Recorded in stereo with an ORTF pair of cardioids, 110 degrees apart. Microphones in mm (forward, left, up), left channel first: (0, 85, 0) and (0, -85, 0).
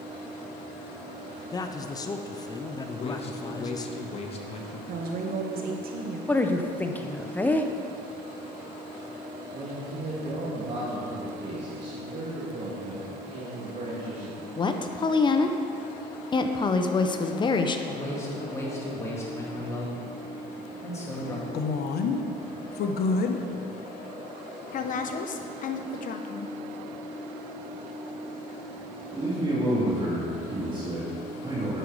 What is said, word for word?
That is the sort of thing that gratifies. Waste, waste, when Ringo was eighteen. What are you thinking of, eh? What, Pollyanna? Aunt Polly's voice was very shrill. Waste, waste, waste, when we love. And so drunk. Go on. For good. Herr Lazarus and the Draken. Leave me alone with her, he would say. I know her.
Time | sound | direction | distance
1.5 | a man speaking | 25° left | 0.6 m
2.9 | a man speaking | 40° left | 1.3 m
4.9 | a woman speaking | 60° right | 1.4 m
6.3 | a woman speaking | 10° left | 0.7 m
9.5 | a man speaking | 40° right | 2 m
14.6 | a woman speaking | 25° left | 0.8 m
17.9 | a man speaking | 15° left | 2.5 m
21.5 | a woman speaking | 65° left | 1.0 m
24.7 | a woman speaking | 50° left | 0.9 m
29.1 | a man speaking | 30° right | 2 m